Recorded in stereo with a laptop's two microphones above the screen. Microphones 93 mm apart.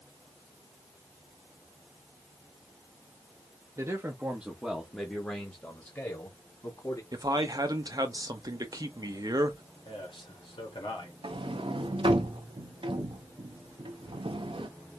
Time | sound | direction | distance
3.8 | a man speaking | 35° right (ahead or behind) | 1.0 m
7.1 | a man speaking | 45° right (ahead or behind) | 1.0 m
9.8 | a man speaking | 65° left (ahead or behind) | 2 m
11.2 | a sliding door | 70° right (ahead or behind) | 0.5 m